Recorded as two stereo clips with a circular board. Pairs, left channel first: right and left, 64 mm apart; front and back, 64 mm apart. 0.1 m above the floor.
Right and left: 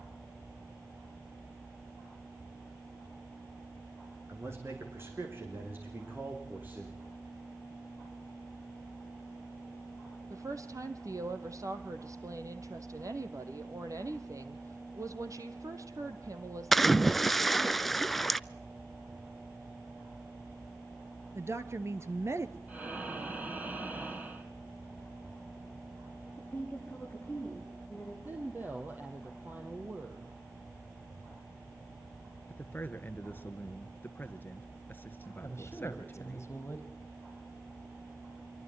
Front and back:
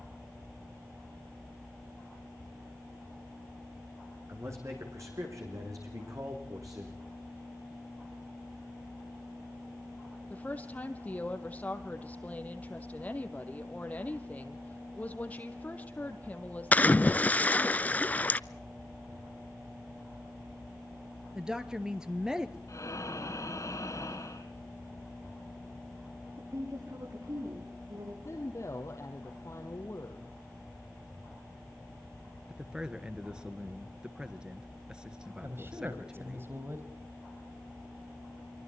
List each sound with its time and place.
4.3 s a man speaking: 135° left, 7.5 m; by 7.0 s 155° left, 10 m
10.3 s a woman speaking: 65° left, 3 m
16.7 s a splash: 5° right, 0.5 m
21.4 s a woman speaking: 105° left, 1.5 m
22.7 s breathing: 25° left, 4 m
26.4 s a woman speaking: 165° right, 9.5 m
28.2 s a woman speaking: 35° left, 2.5 m
32.5 s a man speaking: 115° right, 1.9 m
35.4 s a man speaking: 135° right, 4.5 m